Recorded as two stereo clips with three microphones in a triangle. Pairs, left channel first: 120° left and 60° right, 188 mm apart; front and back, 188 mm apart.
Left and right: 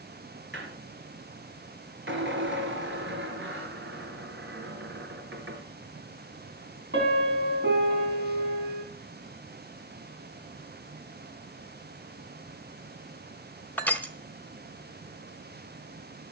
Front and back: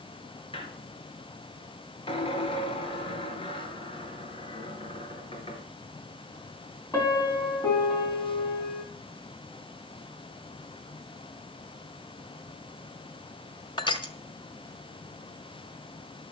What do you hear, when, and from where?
0.5 s a squeak: 60° right, 2.5 m
6.9 s a piano: 70° right, 3.5 m
13.8 s crushing: 45° left, 1.5 m